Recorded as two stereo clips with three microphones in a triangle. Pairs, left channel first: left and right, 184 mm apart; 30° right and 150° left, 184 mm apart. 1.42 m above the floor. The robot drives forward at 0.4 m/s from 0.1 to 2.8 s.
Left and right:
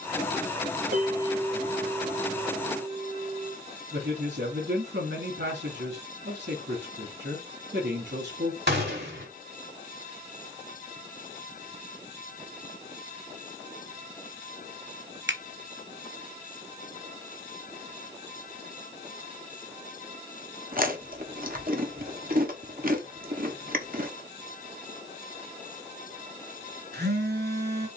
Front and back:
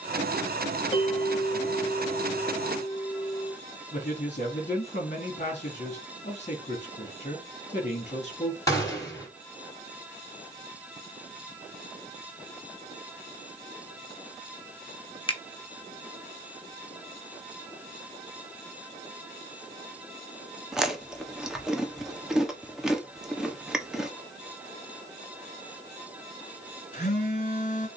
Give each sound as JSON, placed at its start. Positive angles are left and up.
{"t": 0.9, "sound": "a bell", "azimuth_deg": -85, "distance_m": 4.0}
{"t": 3.9, "sound": "a man speaking", "azimuth_deg": -80, "distance_m": 3.0}
{"t": 8.7, "sound": "a gunshot", "azimuth_deg": -100, "distance_m": 3.5}
{"t": 15.3, "sound": "a finger snap", "azimuth_deg": -95, "distance_m": 1.0}
{"t": 20.7, "sound": "chewing", "azimuth_deg": -125, "distance_m": 1.1}
{"t": 26.9, "sound": "a phone buzzing", "azimuth_deg": -75, "distance_m": 3.0}